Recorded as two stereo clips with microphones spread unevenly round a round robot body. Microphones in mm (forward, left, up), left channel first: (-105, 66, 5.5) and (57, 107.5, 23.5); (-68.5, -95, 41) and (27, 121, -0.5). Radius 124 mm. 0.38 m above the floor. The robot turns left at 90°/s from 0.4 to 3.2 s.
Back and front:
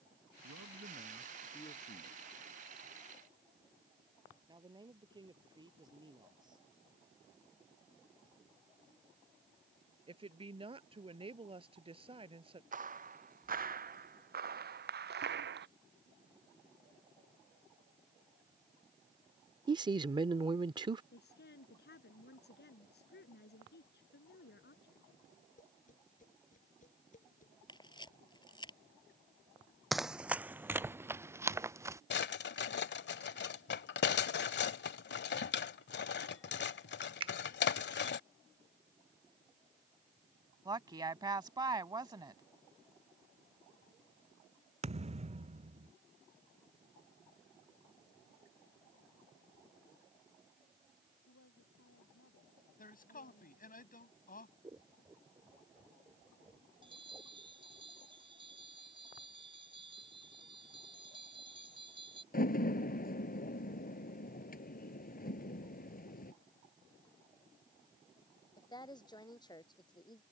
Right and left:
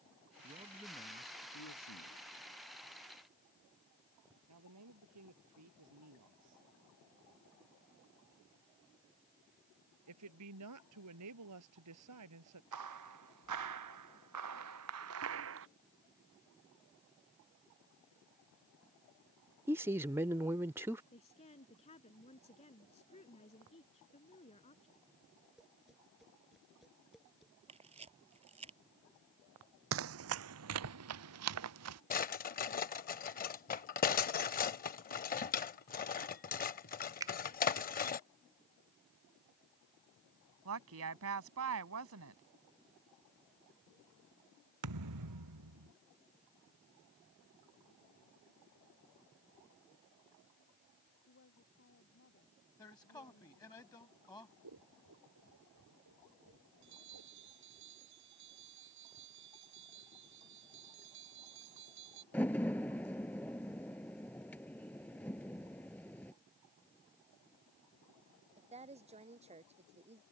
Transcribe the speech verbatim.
Rub the mask to your feet. Now the name of the king of Crete was Minos. If it be not to enable us to decide in such... He sees men and women too. They scanned the cabin once again, scrutinizing each familiar object. Lucky I passed by, wasn't it? There's coffee, and I don't... Oh. If that is joining church, it's the easy...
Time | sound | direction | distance
0.4 | a man speaking | 10° left | ?
4.5 | a man speaking | 80° left | ?
10.1 | a woman speaking | 70° left | ?
12.7 | footsteps | 50° left | ?
19.7 | a man speaking | 40° left | ?
21.1 | a woman speaking | straight behind | ?
25.6 | tapping | 155° left | ?
27.7 | a camera shutter | 130° left | ?
29.9 | running footsteps | 100° left | ?
32.1 | a drawer | 170° right | ?
37.2 | a finger snap | 35° left | ?
40.6 | a woman speaking | 80° left | ?
44.8 | a thud | 65° left | ?
51.3 | a woman speaking | 155° right | ?
52.8 | a man speaking | 170° left | ?
54.6 | scissors | 85° left | ?
56.8 | a bell | 75° left | ?
62.3 | a door slam | 160° left | ?
68.6 | a woman speaking | 130° left | ?